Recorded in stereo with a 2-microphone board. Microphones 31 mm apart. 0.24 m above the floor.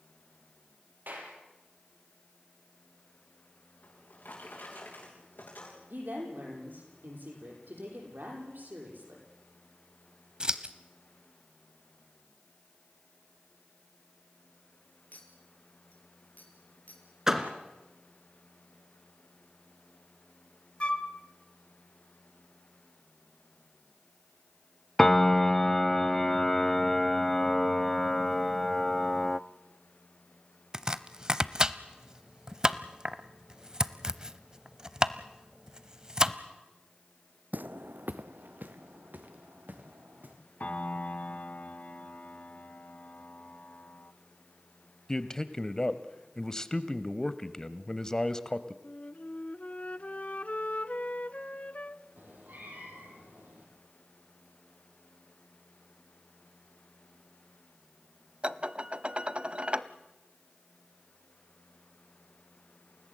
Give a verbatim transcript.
He then learns, in secret, to take it rather seriously. He had taken it up and was stooping to work again when his eyes caught the...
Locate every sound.
1.1 s a clap: 75° right (ahead or behind), 6 m
3.8 s a drawer: 70° left (ahead or behind), 8.5 m
5.9 s a woman speaking: 75° right (ahead or behind), 9.5 m
10.4 s scissors: 25° right (ahead or behind), 1.0 m
15.1 s a clink: 60° left (ahead or behind), 3 m
17.3 s a door slam: 15° right (ahead or behind), 2 m
20.8 s a flute: 35° left (ahead or behind), 1.6 m
25.0 s a piano: 15° left (ahead or behind), 0.6 m
30.7 s chopping: 25° right (ahead or behind), 0.7 m
37.5 s footsteps: 65° right (ahead or behind), 0.6 m
40.6 s a piano: 50° left (ahead or behind), 0.9 m
45.1 s a man speaking: 20° left (ahead or behind), 0.9 m
48.8 s a flute: 50° left (ahead or behind), 0.7 m
52.2 s a cat meowing: 80° right, 5.5 m
58.4 s dishes clattering: 35° right (ahead or behind), 0.7 m